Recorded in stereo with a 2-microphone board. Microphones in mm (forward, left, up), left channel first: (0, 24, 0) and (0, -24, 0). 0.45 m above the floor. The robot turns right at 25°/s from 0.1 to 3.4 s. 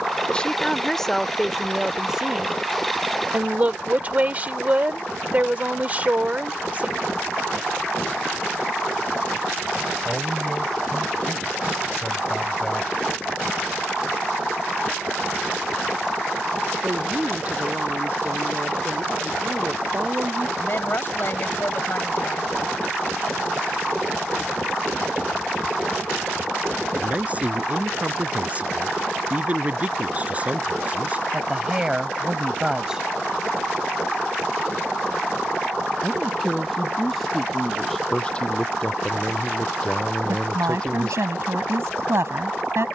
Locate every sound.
0.3 s a woman speaking: 150° left; by 6.9 s 130° right
10.1 s a man speaking: 5° left (ahead or behind)
16.8 s a woman speaking: 30° right (ahead or behind)
20.6 s a woman speaking: 45° left (ahead or behind)
26.9 s a man speaking: 30° right (ahead or behind)
31.3 s a woman speaking: 15° right (ahead or behind)
36.0 s a woman speaking: 5° left (ahead or behind)
38.1 s a man speaking: 20° left (ahead or behind)
40.3 s a woman speaking: 65° right (ahead or behind)